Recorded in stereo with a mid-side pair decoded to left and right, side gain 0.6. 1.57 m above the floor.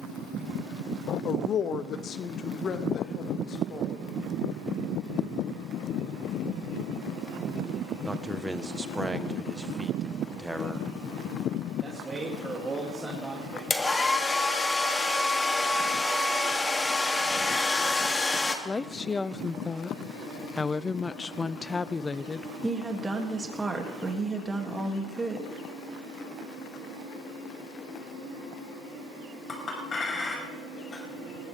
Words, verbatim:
a roar that seemed to rend the heavens forward. Doctor Vince sprang to his feet in terror. Let's wait for old Son Doctor Vince. Life, she often thought, however much one tabulated, he had done his part, for he had done all he could.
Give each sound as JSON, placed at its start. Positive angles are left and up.
{"t": 1.2, "sound": "a woman speaking", "azimuth_deg": 45, "distance_m": 0.6}
{"t": 8.1, "sound": "a man speaking", "azimuth_deg": -10, "distance_m": 1.4}
{"t": 11.8, "sound": "a man speaking", "azimuth_deg": -20, "distance_m": 3.5}
{"t": 13.7, "sound": "a hair dryer", "azimuth_deg": 20, "distance_m": 2.5}
{"t": 18.6, "sound": "a woman speaking", "azimuth_deg": 20, "distance_m": 0.5}
{"t": 22.6, "sound": "a woman speaking", "azimuth_deg": -20, "distance_m": 3.0}
{"t": 29.5, "sound": "a clink", "azimuth_deg": 30, "distance_m": 5.5}